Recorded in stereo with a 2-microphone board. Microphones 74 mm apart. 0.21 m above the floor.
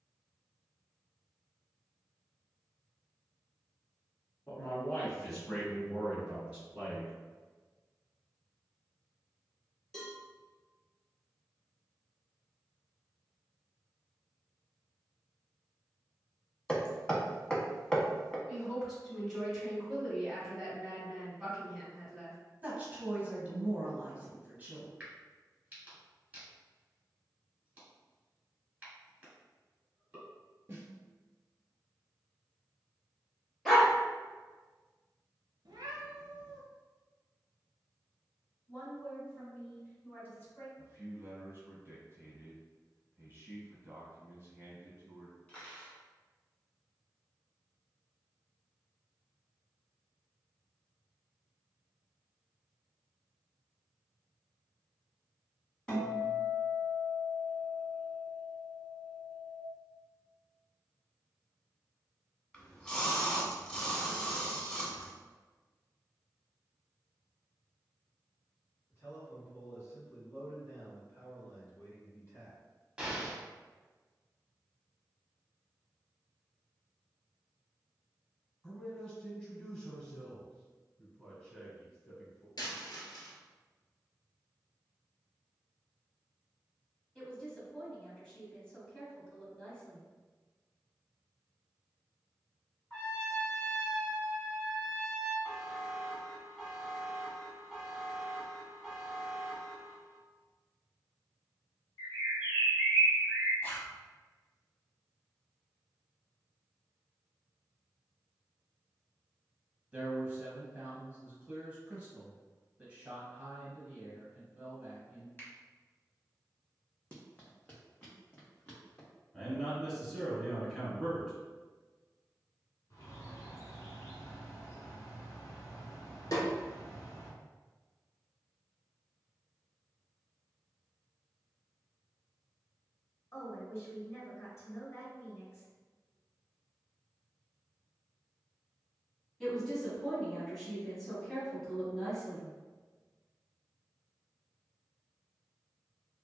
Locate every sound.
4.5 s a man speaking: 30° left (ahead or behind), 1.4 m; by 7.1 s 30° right (ahead or behind), 1.7 m
9.9 s a cowbell: 10° left (ahead or behind), 1.4 m
16.7 s hammering: 10° left (ahead or behind), 0.6 m
18.5 s a woman speaking: 5° right (ahead or behind), 1.8 m
22.6 s a woman speaking: 25° right (ahead or behind), 1.0 m
25.0 s a crack: 20° right (ahead or behind), 1.4 m
30.7 s a snare drum: 35° right (ahead or behind), 1.0 m
33.6 s a dog barking: centre (ahead or behind), 1.5 m
35.6 s a cat meowing: 80° right, 0.6 m
38.7 s a woman speaking: 30° left (ahead or behind), 1.6 m
40.8 s a man speaking: 35° right (ahead or behind), 1.6 m
45.5 s cutlery clinking: 20° left (ahead or behind), 1.0 m
55.9 s a guitar: 10° left (ahead or behind), 1.9 m
62.5 s a splash: 10° left (ahead or behind), 0.8 m
68.9 s a man speaking: 35° left (ahead or behind), 1.5 m
73.0 s an explosion: 15° right (ahead or behind), 0.7 m
78.6 s a man speaking: 10° left (ahead or behind), 1.3 m
82.6 s a dropped coin: 80° left, 1.0 m
87.2 s a woman speaking: 10° left (ahead or behind), 1.0 m
92.9 s a trumpet: 15° left (ahead or behind), 1.9 m
95.4 s a buzzer: 5° right (ahead or behind), 1.1 m
102.0 s a bird: 65° left (ahead or behind), 0.9 m
103.6 s a zipper: 25° left (ahead or behind), 0.6 m
109.9 s a man speaking: 20° right (ahead or behind), 1.0 m
115.4 s a finger snap: 30° left (ahead or behind), 0.8 m
117.1 s running footsteps: 20° left (ahead or behind), 0.8 m; by 119.1 s 25° left (ahead or behind), 1.9 m
119.3 s a man speaking: centre (ahead or behind), 1.4 m
122.9 s a bird: 55° left (ahead or behind), 0.7 m
126.3 s a snare drum: 60° left (ahead or behind), 1.0 m
133.3 s a woman speaking: 45° left (ahead or behind), 1.6 m
139.4 s a woman speaking: 5° left (ahead or behind), 1.1 m